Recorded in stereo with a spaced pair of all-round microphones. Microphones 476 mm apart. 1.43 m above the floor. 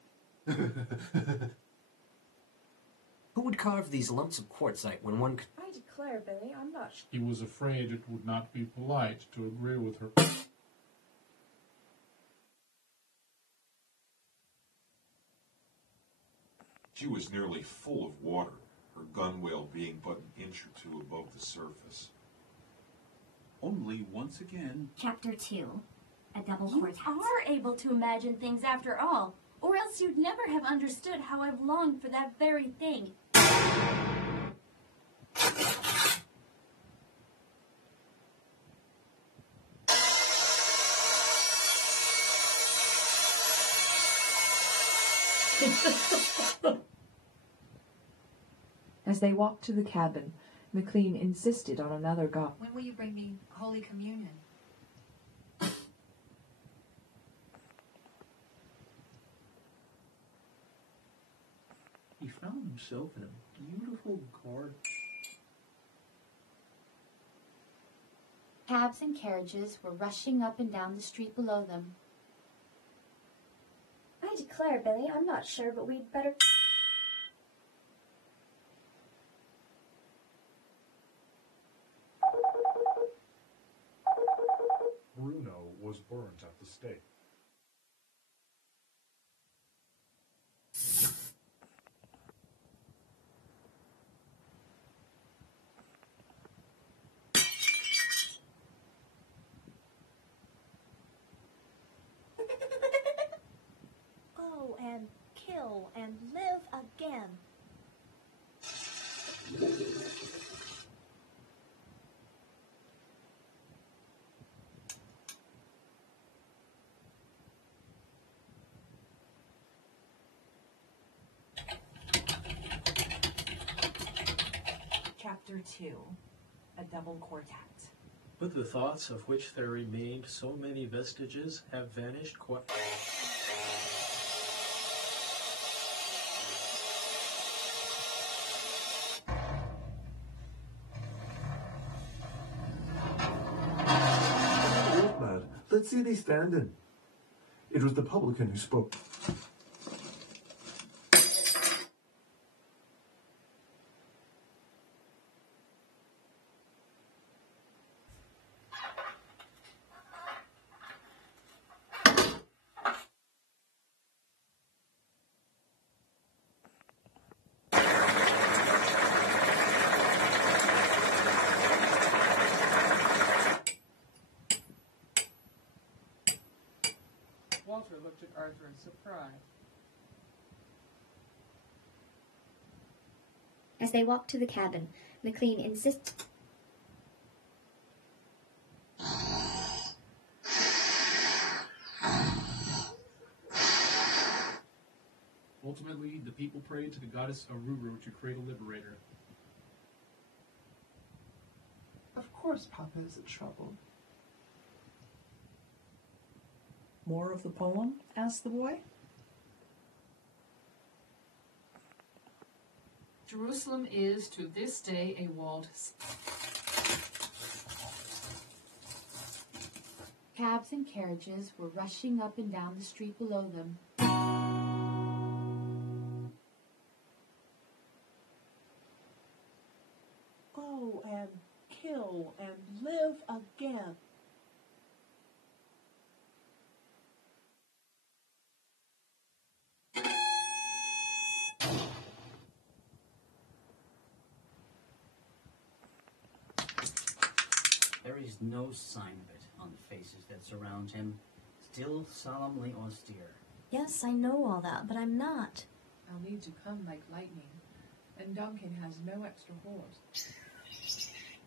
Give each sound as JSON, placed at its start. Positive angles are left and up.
{"t": 0.5, "sound": "laughter", "side_deg": -60, "distance_m": 1.4}
{"t": 3.4, "sound": "a man speaking", "side_deg": 45, "distance_m": 0.5}
{"t": 5.6, "sound": "a woman speaking", "side_deg": -30, "distance_m": 1.8}
{"t": 7.1, "sound": "a man speaking", "side_deg": -30, "distance_m": 1.9}
{"t": 10.2, "sound": "a snare drum", "side_deg": -5, "distance_m": 0.6}
{"t": 17.0, "sound": "a man speaking", "side_deg": -50, "distance_m": 1.3}
{"t": 23.6, "sound": "a man speaking", "side_deg": -60, "distance_m": 1.2}
{"t": 25.0, "sound": "a woman speaking", "side_deg": -75, "distance_m": 1.4}
{"t": 26.7, "sound": "a woman speaking", "side_deg": -50, "distance_m": 0.8}
{"t": 33.3, "sound": "a door slam", "side_deg": -40, "distance_m": 1.9}
{"t": 35.4, "sound": "tearing paper", "side_deg": -35, "distance_m": 1.2}
{"t": 39.9, "sound": "sawing", "side_deg": -20, "distance_m": 1.9}
{"t": 45.5, "sound": "a giggle", "side_deg": 20, "distance_m": 1.0}
{"t": 49.1, "sound": "a woman speaking", "side_deg": -5, "distance_m": 0.6}
{"t": 52.6, "sound": "a woman speaking", "side_deg": -35, "distance_m": 1.7}
{"t": 55.6, "sound": "a snare drum", "side_deg": -30, "distance_m": 2.0}
{"t": 62.2, "sound": "a man speaking", "side_deg": -20, "distance_m": 1.2}
{"t": 64.8, "sound": "a chime", "side_deg": -40, "distance_m": 1.9}
{"t": 68.7, "sound": "a woman speaking", "side_deg": 70, "distance_m": 0.8}
{"t": 74.2, "sound": "a woman speaking", "side_deg": -65, "distance_m": 1.6}
{"t": 76.4, "sound": "a chime", "side_deg": 75, "distance_m": 0.9}
{"t": 82.2, "sound": "a phone ringing", "side_deg": -60, "distance_m": 1.8}
{"t": 85.1, "sound": "a man speaking", "side_deg": 0, "distance_m": 1.1}
{"t": 90.7, "sound": "a whoosh", "side_deg": 20, "distance_m": 1.0}
{"t": 97.3, "sound": "dishes clattering", "side_deg": -25, "distance_m": 0.7}
{"t": 102.4, "sound": "laughter", "side_deg": -60, "distance_m": 1.5}
{"t": 104.4, "sound": "a woman speaking", "side_deg": -80, "distance_m": 0.5}
{"t": 108.6, "sound": "a toilet flushing", "side_deg": 35, "distance_m": 1.3}
{"t": 114.9, "sound": "a buzzer", "side_deg": 65, "distance_m": 1.1}
{"t": 121.6, "sound": "typing on a keyboard", "side_deg": -25, "distance_m": 2.0}
{"t": 125.2, "sound": "a woman speaking", "side_deg": -15, "distance_m": 1.4}
{"t": 128.4, "sound": "a man speaking", "side_deg": -55, "distance_m": 1.3}
{"t": 132.7, "sound": "sawing", "side_deg": 0, "distance_m": 1.2}
{"t": 139.3, "sound": "a sliding door", "side_deg": -55, "distance_m": 1.8}
{"t": 144.6, "sound": "a man speaking", "side_deg": -30, "distance_m": 1.6}
{"t": 148.9, "sound": "a drawer", "side_deg": 35, "distance_m": 0.7}
{"t": 151.1, "sound": "breaking glass", "side_deg": 25, "distance_m": 0.8}
{"t": 158.1, "sound": "a squeak", "side_deg": -55, "distance_m": 1.9}
{"t": 162.1, "sound": "a door slam", "side_deg": -30, "distance_m": 0.6}
{"t": 167.7, "sound": "boiling", "side_deg": -20, "distance_m": 1.3}
{"t": 173.7, "sound": "hammering", "side_deg": -70, "distance_m": 1.1}
{"t": 177.7, "sound": "a woman speaking", "side_deg": -65, "distance_m": 1.3}
{"t": 183.8, "sound": "a woman speaking", "side_deg": 20, "distance_m": 0.5}
{"t": 186.1, "sound": "a finger snap", "side_deg": -55, "distance_m": 1.1}
{"t": 189.0, "sound": "snoring", "side_deg": -65, "distance_m": 1.3}
{"t": 195.6, "sound": "a man speaking", "side_deg": -20, "distance_m": 2.0}
{"t": 202.2, "sound": "a woman speaking", "side_deg": 50, "distance_m": 1.0}
{"t": 207.1, "sound": "a woman speaking", "side_deg": -15, "distance_m": 0.8}
{"t": 213.3, "sound": "a woman speaking", "side_deg": -45, "distance_m": 1.8}
{"t": 216.0, "sound": "a crack", "side_deg": -5, "distance_m": 0.8}
{"t": 220.4, "sound": "a woman speaking", "side_deg": -20, "distance_m": 0.8}
{"t": 224.0, "sound": "a guitar", "side_deg": 15, "distance_m": 1.0}
{"t": 230.5, "sound": "a woman speaking", "side_deg": -10, "distance_m": 0.9}
{"t": 239.9, "sound": "a violin", "side_deg": -70, "distance_m": 1.5}
{"t": 241.6, "sound": "an explosion", "side_deg": -25, "distance_m": 2.0}
{"t": 246.6, "sound": "a crack", "side_deg": 0, "distance_m": 0.7}
{"t": 248.0, "sound": "a man speaking", "side_deg": -40, "distance_m": 1.3}
{"t": 253.7, "sound": "a woman speaking", "side_deg": 55, "distance_m": 0.5}
{"t": 256.1, "sound": "a woman speaking", "side_deg": -20, "distance_m": 1.1}
{"t": 260.1, "sound": "a bird", "side_deg": 45, "distance_m": 0.9}